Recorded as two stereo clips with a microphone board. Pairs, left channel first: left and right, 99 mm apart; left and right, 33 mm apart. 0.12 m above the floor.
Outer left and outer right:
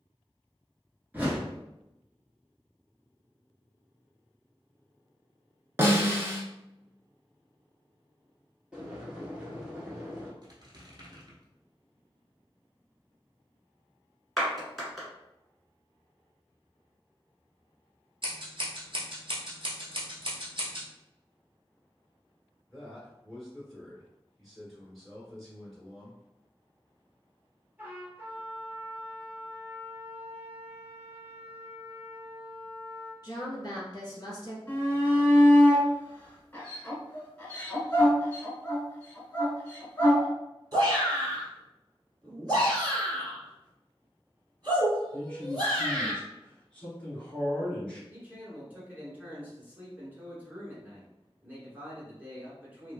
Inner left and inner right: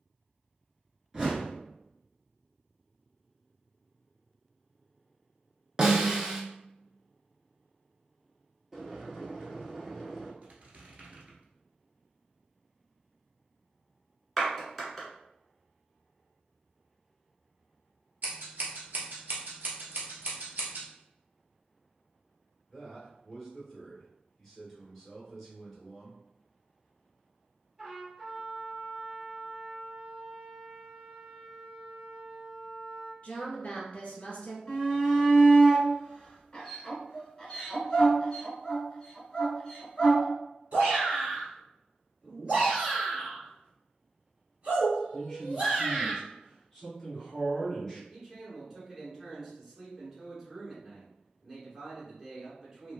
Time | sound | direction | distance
1.1 | a whoosh | 20° right (ahead or behind) | 1.1 m
5.8 | a snare drum | 25° right (ahead or behind) | 0.7 m
8.7 | boiling | 10° right (ahead or behind) | 1.1 m
10.4 | a squeak | 45° right (ahead or behind) | 1.0 m
14.4 | a clap | centre (ahead or behind) | 1.2 m
18.2 | scissors | 60° right (ahead or behind) | 1.2 m
22.7 | a man speaking | centre (ahead or behind) | 1.8 m
27.8 | a trumpet | 15° right (ahead or behind) | 1.5 m
33.2 | a woman speaking | 30° left (ahead or behind) | 1.3 m
34.7 | a shout | 20° left (ahead or behind) | 1.2 m
40.7 | a shout | 40° right (ahead or behind) | 1.7 m
45.1 | a man speaking | 10° left (ahead or behind) | 1.9 m
48.1 | a man speaking | 20° right (ahead or behind) | 1.3 m